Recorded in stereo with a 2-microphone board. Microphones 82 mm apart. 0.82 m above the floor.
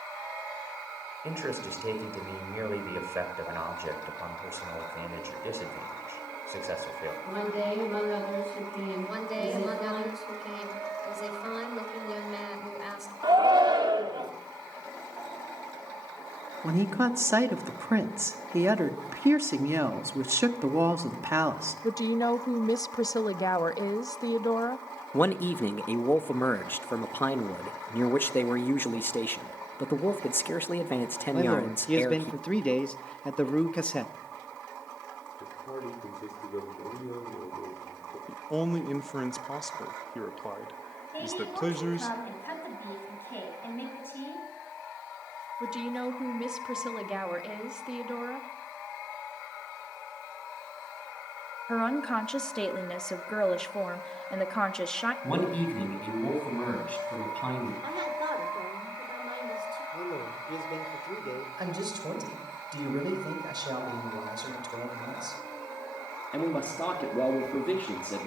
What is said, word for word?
Interest is taken to be merely the effect of an object upon personal advantage or disadvantage, success or failure. One day among others who came, one day among others who came, was a fine-looking young man who asked, When he caught sight of the prince, he uttered piercing yells which shook the walls of the palace. But do you know who Miss Priscilla Gower is, Theodora? One evening, a wolf emerged from a pine wood near which they were usually stationed. But the wolf had scarcely advanced ten My yards. Lord, he has been he... for three days at the Rue Cassette. The party consisted of the only inference possible, he replied, is that pleasures... And cut the beef and cake and make the tea. But do you know who Miss Priscilla Gower is, Theodora? Her unconscious stateliness of girlish form and the conscious shine... One evening, a wolf emerged from a pine wood. I had thought of going. My lord, he has been for three days. I'm just twenty. Do you really think I shall be wiser in twelve months? And we must stock it well with provisions, said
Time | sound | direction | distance
1.2 | a man speaking | 35° right (ahead or behind) | 3.5 m
7.2 | a woman speaking | 25° right (ahead or behind) | 8.5 m
9.0 | a woman speaking | 5° right (ahead or behind) | 4 m
13.2 | a shout | 70° right (ahead or behind) | 2.5 m
16.6 | a woman speaking | 35° right (ahead or behind) | 1.2 m
21.8 | a woman speaking | 45° left (ahead or behind) | 0.6 m
25.1 | a man speaking | 25° left (ahead or behind) | 0.7 m
31.3 | a man speaking | 15° left (ahead or behind) | 0.8 m
35.4 | a man speaking | 45° left (ahead or behind) | 2 m
38.3 | a man speaking | 5° left (ahead or behind) | 0.7 m
41.1 | a woman speaking | 30° left (ahead or behind) | 5 m
45.6 | a woman speaking | 10° right (ahead or behind) | 1.6 m
51.7 | a woman speaking | 10° left (ahead or behind) | 1.2 m
55.2 | a man speaking | 20° left (ahead or behind) | 4.5 m
57.8 | a woman speaking | 75° right (ahead or behind) | 3 m
59.9 | a man speaking | 65° left (ahead or behind) | 2 m
61.6 | a man speaking | 65° right (ahead or behind) | 3.5 m
66.3 | a man speaking | 20° left (ahead or behind) | 1.9 m